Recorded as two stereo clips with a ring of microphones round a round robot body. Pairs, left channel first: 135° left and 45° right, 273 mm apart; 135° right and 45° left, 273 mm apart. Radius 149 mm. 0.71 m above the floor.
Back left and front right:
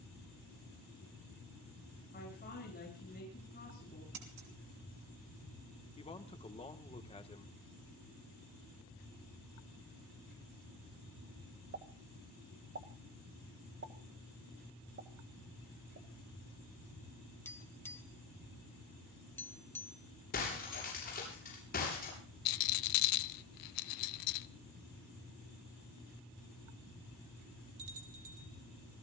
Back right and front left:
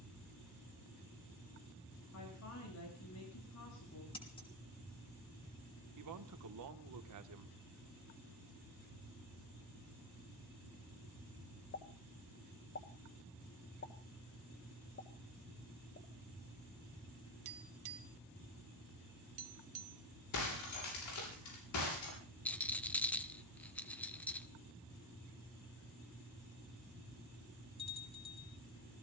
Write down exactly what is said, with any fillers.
I find I can make it possible. Yvonne took a long look at him.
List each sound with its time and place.
2.1 s a woman speaking: 165° right, 9.5 m
4.1 s scissors: 60° right, 3 m
6.0 s a man speaking: 65° left, 1.7 m
11.7 s a pop: 90° right, 1.5 m
17.4 s tapping: 55° left, 1.5 m
20.3 s breaking glass: 165° right, 9 m
22.4 s a rattle: 140° left, 0.6 m
27.8 s a bell: 65° right, 3 m